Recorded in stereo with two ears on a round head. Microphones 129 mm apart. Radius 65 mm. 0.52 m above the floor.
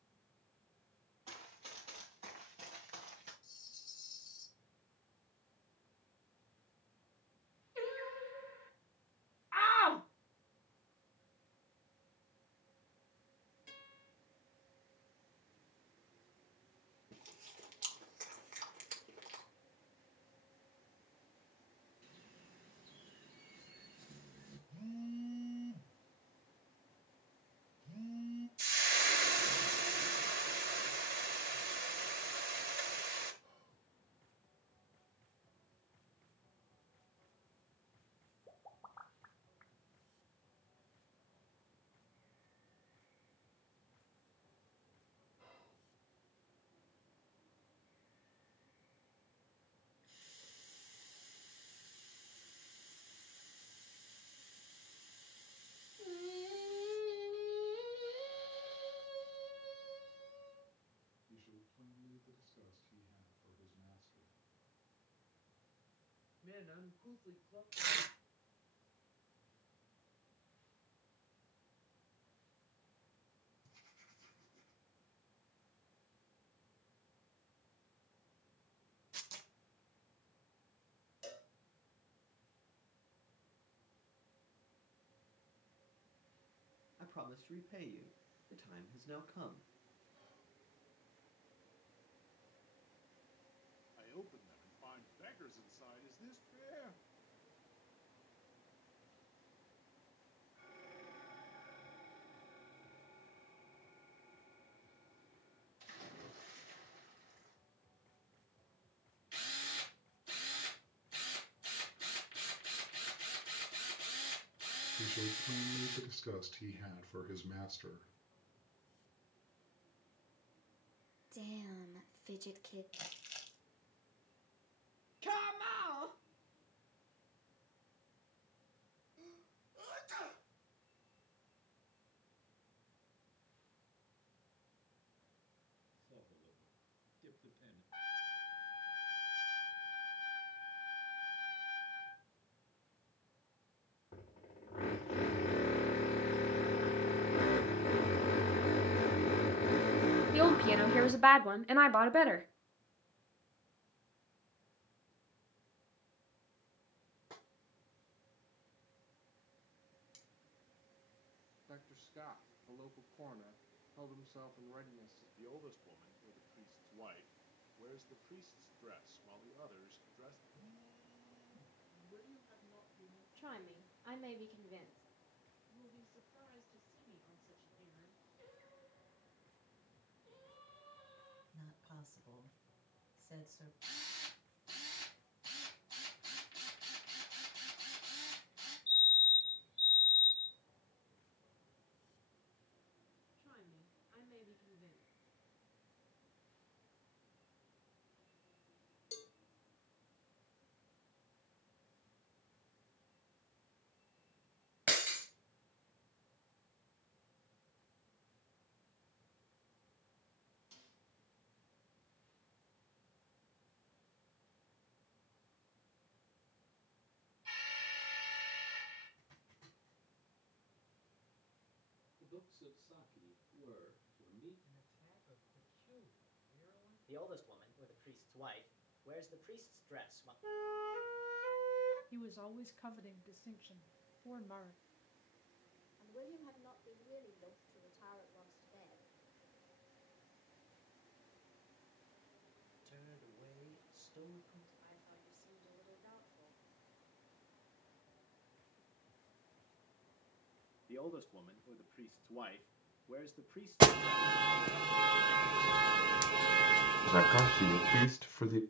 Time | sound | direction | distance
1.3 | running footsteps | 45° right (ahead or behind) | 3.5 m
3.4 | a rattle | 30° left (ahead or behind) | 1.2 m
7.8 | singing | 20° right (ahead or behind) | 4 m
9.5 | a shout | 15° left (ahead or behind) | 0.8 m
13.7 | a guitar | 10° right (ahead or behind) | 6.5 m
17.1 | chewing | 55° right (ahead or behind) | 1.7 m
22.0 | a bird | 65° right (ahead or behind) | 2.5 m
24.7 | a phone buzzing | 35° right (ahead or behind) | 2.5 m
28.6 | frying | 65° right (ahead or behind) | 1.5 m
33.4 | whispering | 30° right (ahead or behind) | 1.6 m
38.5 | a pop | 5° left (ahead or behind) | 1.1 m
45.4 | whispering | 5° right (ahead or behind) | 0.9 m
50.0 | a running tap | 10° right (ahead or behind) | 4.5 m
56.0 | singing | 45° right (ahead or behind) | 3 m
61.3 | a man speaking | 55° right (ahead or behind) | 3.5 m
66.4 | a woman speaking | 30° right (ahead or behind) | 7 m
67.7 | tearing paper | 75° right (ahead or behind) | 0.8 m
73.6 | writing | 35° right (ahead or behind) | 4 m
79.1 | tearing paper | 70° right (ahead or behind) | 1.4 m
81.2 | a cowbell | centre (ahead or behind) | 2.5 m
87.0 | a man speaking | 65° right (ahead or behind) | 2.5 m
90.1 | whispering | 35° right (ahead or behind) | 2 m
94.0 | a man speaking | 20° left (ahead or behind) | 0.9 m
100.5 | dishes clattering | 35° right (ahead or behind) | 5.5 m
105.8 | a splash | 60° right (ahead or behind) | 3 m
109.3 | a drill | 40° right (ahead or behind) | 5.5 m
115.0 | a man speaking | 35° right (ahead or behind) | 7.5 m
121.3 | a woman speaking | 25° right (ahead or behind) | 1.2 m
122.9 | crumpling | 10° left (ahead or behind) | 1.6 m
125.2 | a shout | 30° right (ahead or behind) | 1.2 m
129.2 | a sneeze | 70° right (ahead or behind) | 2.5 m
135.9 | a man speaking | 50° right (ahead or behind) | 2.5 m
137.9 | a trumpet | 30° left (ahead or behind) | 0.9 m
144.1 | a drill | 45° left (ahead or behind) | 0.8 m
150.3 | a woman speaking | 10° right (ahead or behind) | 0.9 m
157.3 | tapping | 30° right (ahead or behind) | 7.5 m
160.1 | cutlery clinking | centre (ahead or behind) | 2.5 m
161.7 | a man speaking | 30° right (ahead or behind) | 1.0 m
165.4 | a man speaking | 30° right (ahead or behind) | 1.1 m
170.5 | a phone buzzing | 25° right (ahead or behind) | 5.5 m
171.9 | a woman speaking | centre (ahead or behind) | 3 m
173.3 | a woman speaking | 20° right (ahead or behind) | 1.3 m
175.7 | a woman speaking | 30° right (ahead or behind) | 6.5 m
178.4 | singing | 35° right (ahead or behind) | 3.5 m
181.5 | a woman speaking | 20° right (ahead or behind) | 4.5 m
183.8 | a drill | 30° right (ahead or behind) | 4 m
188.9 | a fire alarm | 5° right (ahead or behind) | 3.5 m
193.4 | a woman speaking | 15° right (ahead or behind) | 6.5 m
199.1 | a cowbell | 45° left (ahead or behind) | 0.8 m
204.9 | breaking glass | 10° right (ahead or behind) | 3.5 m
210.7 | a snare drum | 15° right (ahead or behind) | 7.5 m
217.4 | an alarm | 40° right (ahead or behind) | 5.5 m
219.2 | a zipper | 35° right (ahead or behind) | 7 m
222.2 | a man speaking | 40° right (ahead or behind) | 4.5 m
224.6 | a man speaking | 30° right (ahead or behind) | 8 m
227.1 | a man speaking | 20° right (ahead or behind) | 3 m
230.4 | a flute | 50° right (ahead or behind) | 1.8 m
232.1 | a woman speaking | 15° left (ahead or behind) | 0.7 m
236.0 | a woman speaking | 20° left (ahead or behind) | 1.4 m
242.8 | a woman speaking | 55° right (ahead or behind) | 2 m
244.8 | a woman speaking | 60° right (ahead or behind) | 2.5 m
250.9 | a man speaking | 10° left (ahead or behind) | 0.8 m
253.8 | an alarm | 35° right (ahead or behind) | 0.7 m
257.1 | a man speaking | 20° left (ahead or behind) | 1.3 m